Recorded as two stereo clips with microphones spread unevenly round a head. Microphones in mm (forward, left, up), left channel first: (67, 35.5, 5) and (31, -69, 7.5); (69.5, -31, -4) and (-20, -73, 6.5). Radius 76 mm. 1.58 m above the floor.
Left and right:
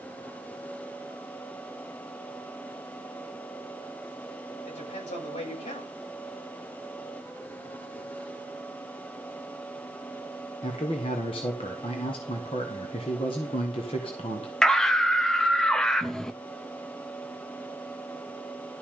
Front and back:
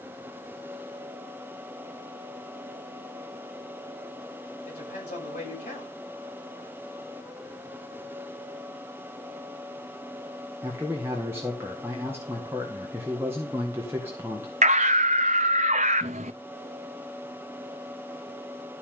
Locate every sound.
4.7 s a woman speaking: 55° left, 6.5 m
10.6 s a man speaking: 130° left, 1.4 m
14.6 s a scream: 155° left, 0.6 m